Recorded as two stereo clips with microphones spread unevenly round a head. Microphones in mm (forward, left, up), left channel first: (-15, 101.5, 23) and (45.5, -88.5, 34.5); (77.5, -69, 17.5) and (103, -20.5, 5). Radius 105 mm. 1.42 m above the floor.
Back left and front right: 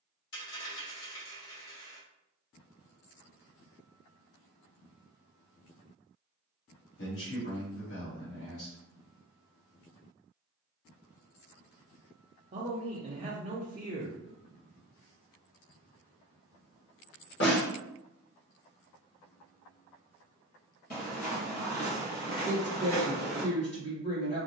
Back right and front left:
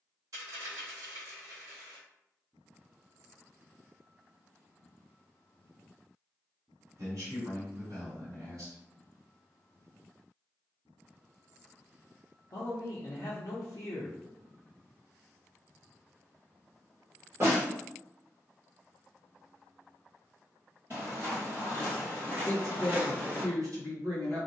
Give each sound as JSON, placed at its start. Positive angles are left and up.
{"t": 0.3, "sound": "a dropped coin", "azimuth_deg": 85, "distance_m": 1.3}
{"t": 7.0, "sound": "a man speaking", "azimuth_deg": 80, "distance_m": 1.3}
{"t": 12.5, "sound": "a man speaking", "azimuth_deg": -130, "distance_m": 0.5}
{"t": 17.4, "sound": "a snare drum", "azimuth_deg": 130, "distance_m": 0.8}
{"t": 20.9, "sound": "footsteps", "azimuth_deg": 125, "distance_m": 1.7}
{"t": 22.4, "sound": "a woman speaking", "azimuth_deg": 50, "distance_m": 1.3}